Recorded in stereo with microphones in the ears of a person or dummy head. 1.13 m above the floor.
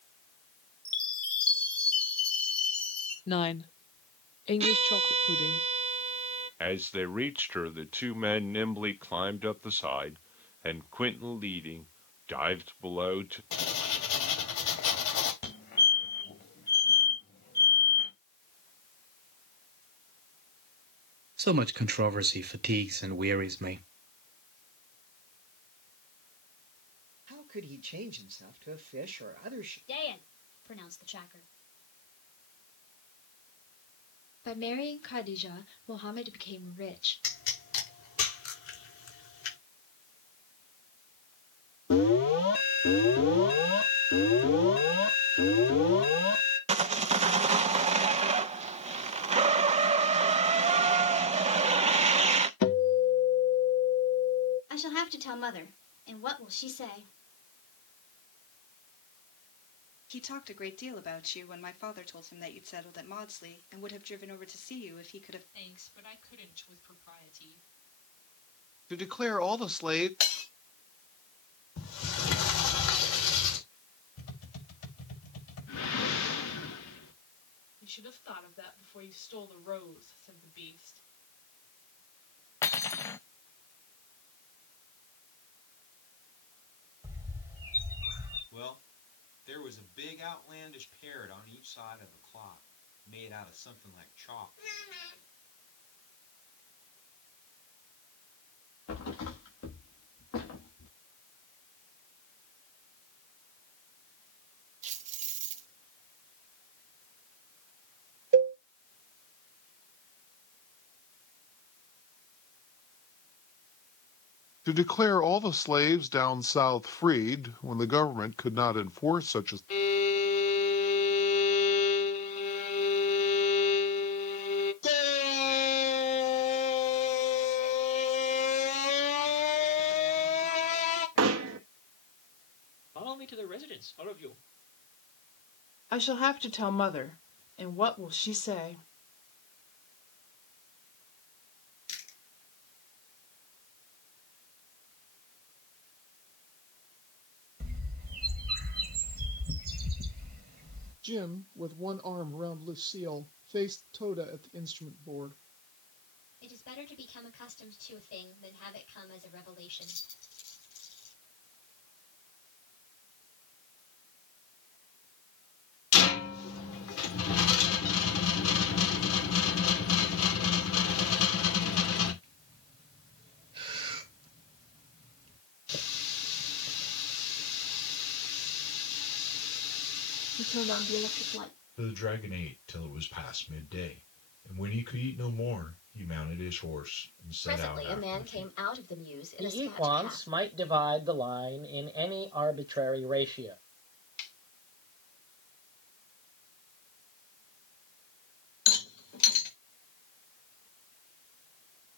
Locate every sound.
0.8 s a chime: 5° left (ahead or behind), 2.5 m
3.3 s a woman speaking: 30° left (ahead or behind), 0.5 m
4.6 s a violin: 30° right (ahead or behind), 0.8 m
6.6 s a man speaking: 5° right (ahead or behind), 0.7 m
13.5 s writing: 70° left (ahead or behind), 2.5 m
15.4 s a fire alarm: 50° left (ahead or behind), 3 m
21.4 s a man speaking: 45° right (ahead or behind), 0.9 m
27.3 s a man speaking: 55° right (ahead or behind), 1.5 m
29.9 s a woman speaking: 55° left (ahead or behind), 2.5 m
34.5 s a woman speaking: 55° left (ahead or behind), 3 m
37.2 s a pop: 80° left, 5 m
41.9 s an alarm: 70° left (ahead or behind), 7 m
46.7 s sawing: 30° right (ahead or behind), 0.5 m
52.6 s a guitar: 70° left (ahead or behind), 1.2 m
54.7 s a woman speaking: 70° left (ahead or behind), 4 m
60.1 s a woman speaking: 45° left (ahead or behind), 3 m
65.5 s a woman speaking: 90° left, 8 m
68.9 s a man speaking: centre (ahead or behind), 0.9 m
70.2 s breaking glass: 70° left (ahead or behind), 5.5 m
71.8 s a sliding door: 75° left (ahead or behind), 3 m
74.2 s tapping: 85° left, 7.5 m
75.7 s a whoosh: 80° left, 5 m
77.8 s a woman speaking: 75° left (ahead or behind), 6 m
82.6 s cutlery clinking: 15° left (ahead or behind), 0.5 m
87.0 s a bird: 15° right (ahead or behind), 3 m
88.5 s a man speaking: 60° left (ahead or behind), 3 m
94.6 s a child speaking: 80° left, 6.5 m
98.9 s a thud: 80° left, 6 m
104.8 s keys jangling: 40° right (ahead or behind), 1.2 m
108.3 s a cowbell: 60° right (ahead or behind), 0.6 m
114.7 s a man speaking: 20° left (ahead or behind), 0.6 m
119.7 s a violin: 40° left (ahead or behind), 1.3 m
124.8 s a shout: 35° left (ahead or behind), 1.2 m
131.2 s hammering: 75° right (ahead or behind), 1.2 m
132.9 s a man speaking: 45° left (ahead or behind), 3 m
135.9 s a woman speaking: 35° left (ahead or behind), 1.5 m
141.9 s chewing: 70° left (ahead or behind), 3 m
147.6 s a bird: 50° right (ahead or behind), 1.5 m
151.0 s a woman speaking: 20° right (ahead or behind), 0.8 m
156.4 s a woman speaking: 75° left (ahead or behind), 6 m
159.8 s keys jangling: 75° left (ahead or behind), 6.5 m
165.9 s a rattle: 75° left (ahead or behind), 2.5 m
172.2 s breathing: 25° right (ahead or behind), 2 m
175.7 s a running tap: 65° left (ahead or behind), 2.5 m
180.4 s a woman speaking: 75° left (ahead or behind), 2 m
181.8 s a man speaking: 70° left (ahead or behind), 4 m
187.5 s a woman speaking: 85° left, 6.5 m
189.4 s a man speaking: 20° right (ahead or behind), 1.1 m
194.2 s a snare drum: 55° left (ahead or behind), 3 m
198.7 s a rattle: 75° left (ahead or behind), 5.5 m